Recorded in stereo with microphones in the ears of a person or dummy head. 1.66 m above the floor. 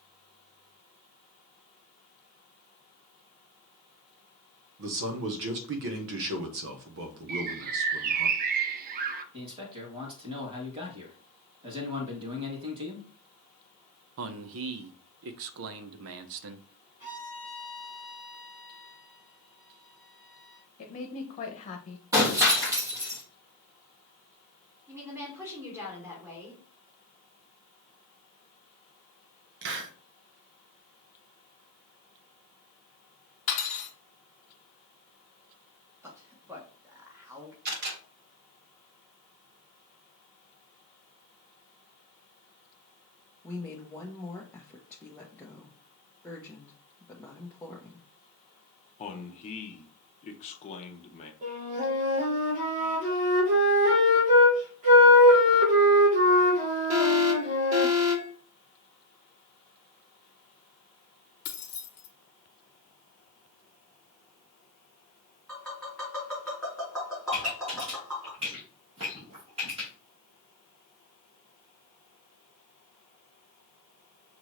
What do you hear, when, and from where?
4.8 s a man speaking: 55° right (ahead or behind), 0.7 m
7.3 s a bird: 45° right (ahead or behind), 0.6 m
9.3 s a man speaking: 25° right (ahead or behind), 1.9 m
14.2 s a man speaking: 70° right (ahead or behind), 0.6 m
17.0 s a violin: 10° right (ahead or behind), 2 m
20.8 s a woman speaking: 35° left (ahead or behind), 1.1 m
22.1 s breaking glass: 15° right (ahead or behind), 1.3 m
24.9 s a woman speaking: 10° right (ahead or behind), 2.5 m
29.6 s a hiss: 60° right (ahead or behind), 0.9 m
33.5 s cutlery clinking: 35° left (ahead or behind), 1.0 m
36.0 s a man speaking: 10° right (ahead or behind), 1.1 m
37.6 s a camera shutter: 50° right (ahead or behind), 1.6 m
43.4 s a woman speaking: 10° left (ahead or behind), 0.9 m
49.0 s a man speaking: 40° left (ahead or behind), 1.0 m
51.4 s a flute: 35° right (ahead or behind), 1.1 m
56.9 s an alarm: 35° right (ahead or behind), 1.8 m
61.5 s keys jangling: 50° left (ahead or behind), 1.0 m
65.5 s tapping: centre (ahead or behind), 3 m
67.3 s a pop: 30° right (ahead or behind), 2.5 m